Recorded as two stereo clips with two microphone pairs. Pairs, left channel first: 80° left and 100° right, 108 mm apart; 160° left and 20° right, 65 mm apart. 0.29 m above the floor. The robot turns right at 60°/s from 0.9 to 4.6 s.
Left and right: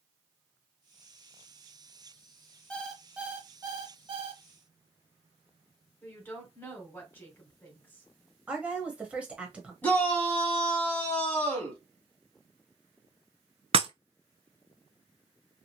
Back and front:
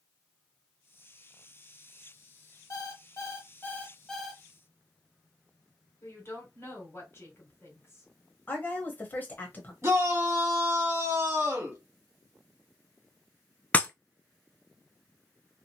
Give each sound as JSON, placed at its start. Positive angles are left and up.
{"t": 2.7, "sound": "an alarm clock", "azimuth_deg": 155, "distance_m": 1.0}
{"t": 6.0, "sound": "a woman speaking", "azimuth_deg": 140, "distance_m": 2.0}
{"t": 8.5, "sound": "a woman speaking", "azimuth_deg": -170, "distance_m": 1.1}
{"t": 9.8, "sound": "a shout", "azimuth_deg": 15, "distance_m": 1.8}
{"t": 13.7, "sound": "breaking glass", "azimuth_deg": -130, "distance_m": 0.5}